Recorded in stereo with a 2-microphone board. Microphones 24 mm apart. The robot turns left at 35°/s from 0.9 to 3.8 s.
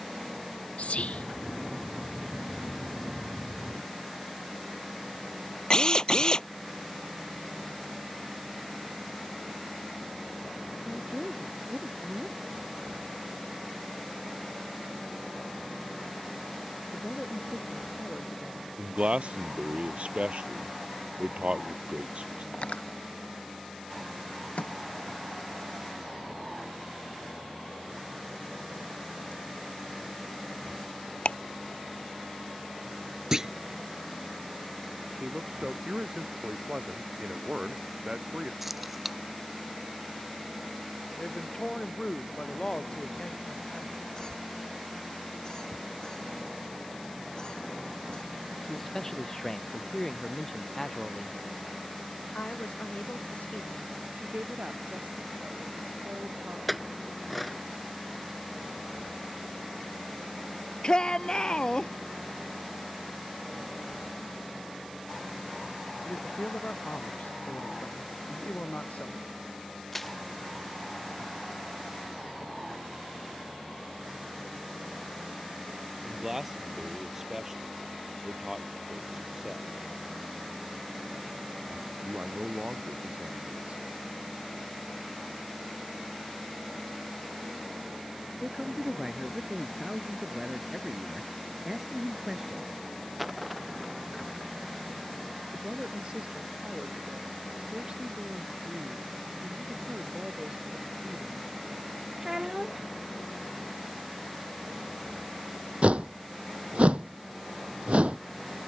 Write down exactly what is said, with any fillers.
Sí. In Glastonbury especially, they're taught with great success. He looks so irresistibly pleasant, in a word, that Priya... They've been torn and bruised by the logs he has hanged from the chimney. He especially shrank from hearing her mentioned casually. I was unable to speak. He gave it up just because it was so popular. Come on! It is the field of our fathers, Lord of Brenda, and he will not sell it. In Glastonbury especially, they're taught with great success. You are no longer his enemies. There come to the writer literally thousands of letters every year, asking him questions. The brother and sister cowered together, scarcely daring to breathe, when he had heard Barbara's quick pleading. Help!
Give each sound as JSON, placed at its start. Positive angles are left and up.
{"t": 0.8, "sound": "whispering", "side_deg": 65}
{"t": 5.7, "sound": "a drill", "side_deg": 35}
{"t": 10.8, "sound": "a woman speaking", "side_deg": -25}
{"t": 16.9, "sound": "a woman speaking", "side_deg": 50}
{"t": 18.8, "sound": "a man speaking", "side_deg": -60}
{"t": 22.5, "sound": "cutlery clinking", "side_deg": 55}
{"t": 24.6, "sound": "a microwave", "side_deg": 70}
{"t": 31.2, "sound": "ticking", "side_deg": 60}
{"t": 33.3, "sound": "a clunk", "side_deg": -25}
{"t": 35.2, "sound": "a man speaking", "side_deg": -40}
{"t": 38.6, "sound": "keys jangling", "side_deg": -5}
{"t": 41.2, "sound": "a man speaking", "side_deg": 25}
{"t": 44.2, "sound": "a cough", "side_deg": 30}
{"t": 48.7, "sound": "a man speaking", "side_deg": 15}
{"t": 52.4, "sound": "a woman speaking", "side_deg": 85}
{"t": 54.1, "sound": "a woman speaking", "side_deg": -75}
{"t": 56.7, "sound": "a clink", "side_deg": 0}
{"t": 60.8, "sound": "a shout", "side_deg": 35}
{"t": 66.0, "sound": "a man speaking", "side_deg": 85}
{"t": 69.9, "sound": "crushing", "side_deg": 5}
{"t": 76.0, "sound": "a man speaking", "side_deg": -15}
{"t": 82.0, "sound": "a man speaking", "side_deg": -60}
{"t": 88.4, "sound": "a man speaking", "side_deg": -10}
{"t": 93.2, "sound": "a dropped coin", "side_deg": -5}
{"t": 95.5, "sound": "a woman speaking", "side_deg": -45}
{"t": 102.2, "sound": "a child speaking", "side_deg": -15}
{"t": 105.8, "sound": "a whoosh", "side_deg": -65}